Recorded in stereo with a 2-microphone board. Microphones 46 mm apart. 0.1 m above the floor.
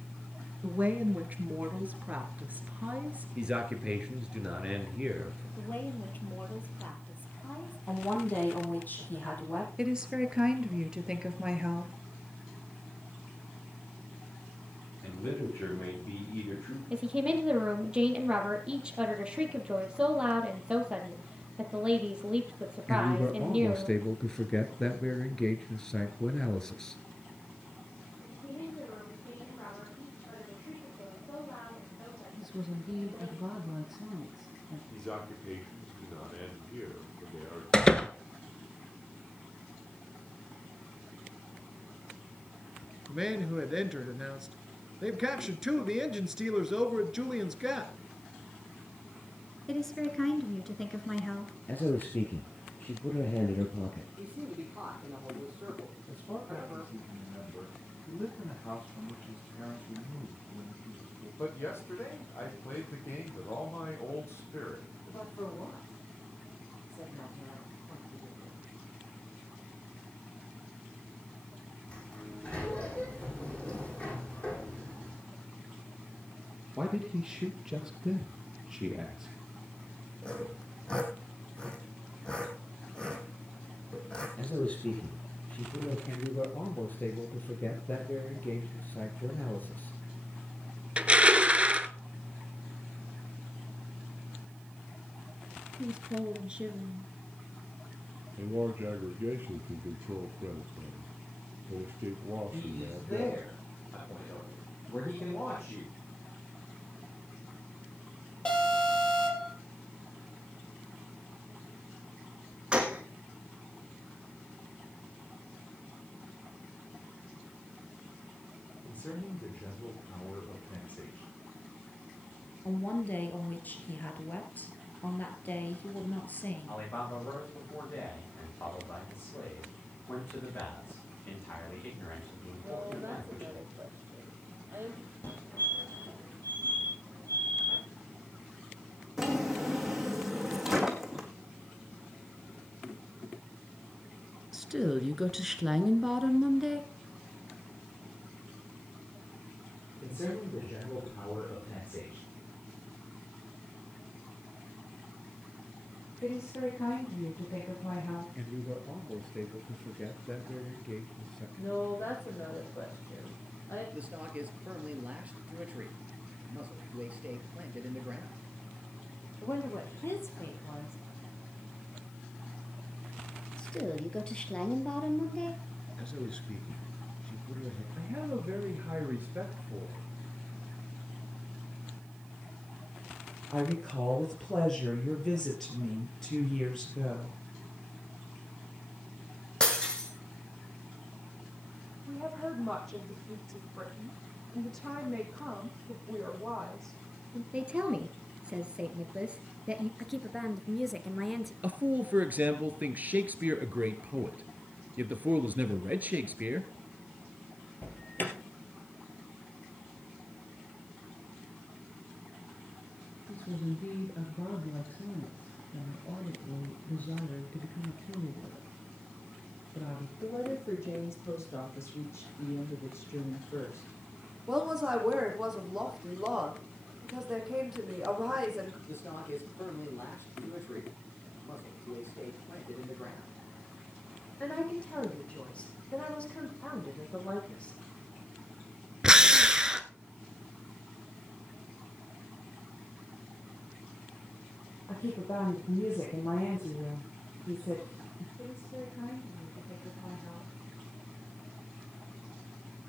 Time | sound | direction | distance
0.6 | a woman speaking | 35° right (ahead or behind) | 1.7 m
3.4 | a man speaking | 20° right (ahead or behind) | 1.7 m
5.6 | a woman speaking | 45° left (ahead or behind) | 2.5 m
7.9 | a woman speaking | 45° left (ahead or behind) | 4.5 m
9.8 | a woman speaking | 15° right (ahead or behind) | 1.9 m
15.0 | a man speaking | 75° left (ahead or behind) | 8.5 m
16.9 | a woman speaking | 20° right (ahead or behind) | 3 m
22.9 | a man speaking | 15° left (ahead or behind) | 1.8 m
28.2 | a woman speaking | 65° left (ahead or behind) | 8 m
32.4 | a woman speaking | 5° right (ahead or behind) | 4 m
34.9 | a man speaking | 20° left (ahead or behind) | 3.5 m
37.7 | a door slam | 20° left (ahead or behind) | 0.9 m
43.1 | a man speaking | 10° right (ahead or behind) | 1.5 m
49.7 | a woman speaking | 5° left (ahead or behind) | 1.2 m
51.7 | a man speaking | 40° left (ahead or behind) | 1.7 m
54.2 | a man speaking | 30° right (ahead or behind) | 4 m
56.1 | a man speaking | 40° left (ahead or behind) | 5 m
61.4 | a man speaking | 60° left (ahead or behind) | 4 m
65.1 | a woman speaking | 80° left | 9 m
71.9 | a sliding door | 30° left (ahead or behind) | 4.5 m
76.8 | a man speaking | 5° right (ahead or behind) | 2.5 m
80.2 | sawing | 20° left (ahead or behind) | 2.5 m
84.4 | a man speaking | 30° left (ahead or behind) | 3.5 m
86.1 | a man speaking | 45° left (ahead or behind) | 3.5 m
91.0 | crushing | 25° right (ahead or behind) | 0.8 m
95.8 | a woman speaking | 20° right (ahead or behind) | 1.3 m
98.4 | a man speaking | 50° right (ahead or behind) | 1.9 m
102.5 | a man speaking | 60° left (ahead or behind) | 4.5 m
108.5 | an alarm | 25° left (ahead or behind) | 4 m
112.7 | a gunshot | 25° right (ahead or behind) | 1.9 m
118.8 | a man speaking | 40° left (ahead or behind) | 5.5 m
122.7 | a woman speaking | 40° left (ahead or behind) | 1.6 m
126.7 | a man speaking | 55° left (ahead or behind) | 7.5 m
132.6 | a woman speaking | 60° right (ahead or behind) | 3.5 m
135.2 | a fire alarm | 50° left (ahead or behind) | 8.5 m
139.2 | a drawer | 5° right (ahead or behind) | 2 m
144.5 | a woman speaking | 5° right (ahead or behind) | 1.1 m
150.0 | a man speaking | 40° left (ahead or behind) | 6.5 m
156.2 | a woman speaking | 75° left (ahead or behind) | 4.5 m
158.3 | a man speaking | 15° left (ahead or behind) | 1.9 m
161.6 | a woman speaking | 70° left (ahead or behind) | 5 m
163.9 | a man speaking | 30° right (ahead or behind) | 2.5 m
169.4 | a woman speaking | 65° left (ahead or behind) | 3 m
173.6 | a woman speaking | 20° left (ahead or behind) | 2 m
176.0 | a man speaking | 20° left (ahead or behind) | 1.7 m
177.9 | a man speaking | 40° right (ahead or behind) | 2 m
183.5 | a woman speaking | 10° left (ahead or behind) | 2.5 m
189.6 | breaking glass | 20° left (ahead or behind) | 3 m
192.1 | a woman speaking | 10° left (ahead or behind) | 4.5 m
197.5 | a woman speaking | 25° right (ahead or behind) | 1.8 m
200.0 | a woman speaking | centre (ahead or behind) | 1.3 m
201.6 | a man speaking | 35° right (ahead or behind) | 1.5 m
207.8 | an alarm | 45° left (ahead or behind) | 2.5 m
213.3 | a woman speaking | 40° left (ahead or behind) | 2 m
220.2 | a woman speaking | 75° left (ahead or behind) | 6 m
224.5 | a woman speaking | 10° right (ahead or behind) | 3.5 m
228.9 | a man speaking | 65° left (ahead or behind) | 4.5 m
234.4 | a woman speaking | 25° left (ahead or behind) | 5 m
239.0 | a drill | 15° right (ahead or behind) | 0.9 m
244.9 | a woman speaking | 65° left (ahead or behind) | 3.5 m
248.4 | a woman speaking | 50° left (ahead or behind) | 4 m